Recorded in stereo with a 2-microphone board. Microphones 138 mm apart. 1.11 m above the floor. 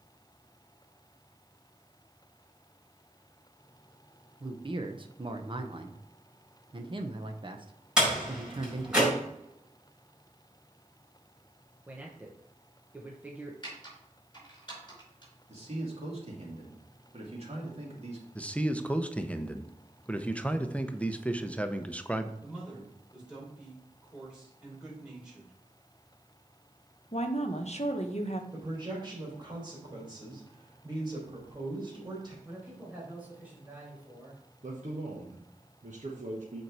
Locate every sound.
4.4 s a man speaking: 40° right (ahead or behind), 0.9 m
8.0 s a door slam: 5° right (ahead or behind), 5 m
11.9 s a man speaking: 10° right (ahead or behind), 0.9 m
13.6 s typing on a keyboard: 30° left (ahead or behind), 5 m
15.5 s a man speaking: 50° right (ahead or behind), 2.5 m
18.4 s a man speaking: 10° left (ahead or behind), 0.6 m
22.4 s a man speaking: 5° right (ahead or behind), 4.5 m
27.1 s a woman speaking: 50° left (ahead or behind), 1.0 m
28.5 s a man speaking: 25° right (ahead or behind), 4 m
32.5 s a man speaking: 10° right (ahead or behind), 4 m
34.6 s a man speaking: 60° right (ahead or behind), 1.3 m